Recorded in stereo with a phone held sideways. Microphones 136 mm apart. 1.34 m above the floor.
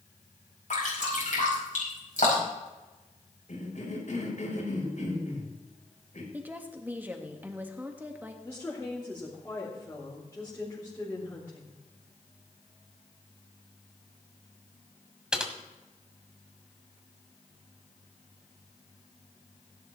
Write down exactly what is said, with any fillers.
He dressed leisurely and was haunted by... Mister Haynes is a quiet fellow, just interested in hunting.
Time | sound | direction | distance
0.7 | dripping | 65° left (ahead or behind) | 5 m
3.5 | a cough | 60° left (ahead or behind) | 6 m
6.3 | a woman speaking | 15° right (ahead or behind) | 1.6 m
8.4 | a woman speaking | 20° left (ahead or behind) | 3 m
15.3 | typing on a keyboard | 5° right (ahead or behind) | 1.5 m